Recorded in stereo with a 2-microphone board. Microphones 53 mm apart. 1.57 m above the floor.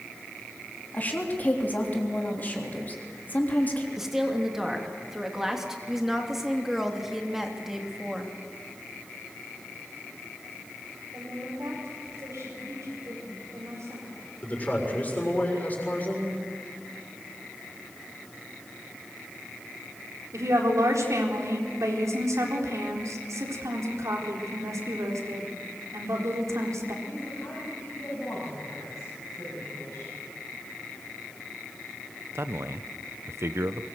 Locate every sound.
0.9 s a woman speaking: 35° left (ahead or behind), 3.5 m
4.0 s a woman speaking: 10° right (ahead or behind), 3 m
5.9 s a woman speaking: 5° right (ahead or behind), 2.5 m
11.1 s a woman speaking: 85° right, 6.5 m
14.4 s a man speaking: 30° left (ahead or behind), 6.5 m
20.3 s a woman speaking: 80° right, 4 m
27.1 s a woman speaking: 65° left (ahead or behind), 8.5 m
32.4 s a man speaking: 55° right (ahead or behind), 0.9 m